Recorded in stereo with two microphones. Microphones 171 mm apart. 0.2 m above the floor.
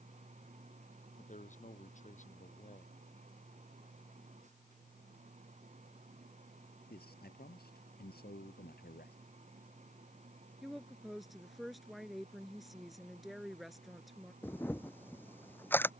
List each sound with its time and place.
1.2 s a man speaking: 45° left (ahead or behind)
6.9 s a man speaking: 65° left (ahead or behind)
10.6 s a woman speaking: centre (ahead or behind)
14.4 s a camera shutter: 10° left (ahead or behind)